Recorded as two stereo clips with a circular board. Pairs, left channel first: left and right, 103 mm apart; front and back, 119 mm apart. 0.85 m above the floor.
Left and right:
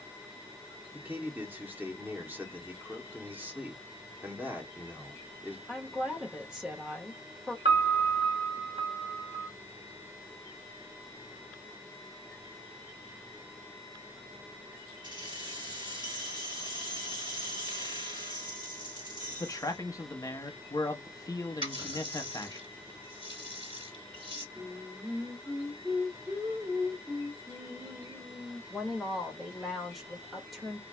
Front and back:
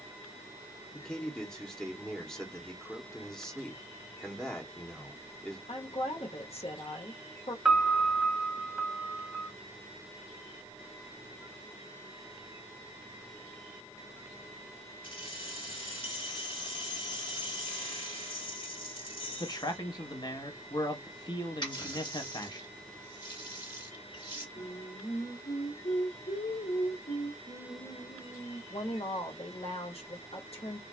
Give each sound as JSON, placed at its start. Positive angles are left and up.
{"t": 0.9, "sound": "a man speaking", "azimuth_deg": -75, "distance_m": 1.0}
{"t": 5.7, "sound": "a woman speaking", "azimuth_deg": -5, "distance_m": 1.0}
{"t": 7.7, "sound": "a piano", "azimuth_deg": -95, "distance_m": 0.9}
{"t": 15.0, "sound": "keys jangling", "azimuth_deg": -45, "distance_m": 1.6}
{"t": 19.4, "sound": "a man speaking", "azimuth_deg": 45, "distance_m": 0.8}
{"t": 21.6, "sound": "a running tap", "azimuth_deg": -50, "distance_m": 1.8}
{"t": 24.6, "sound": "singing", "azimuth_deg": -25, "distance_m": 1.1}
{"t": 28.7, "sound": "a woman speaking", "azimuth_deg": 0, "distance_m": 1.1}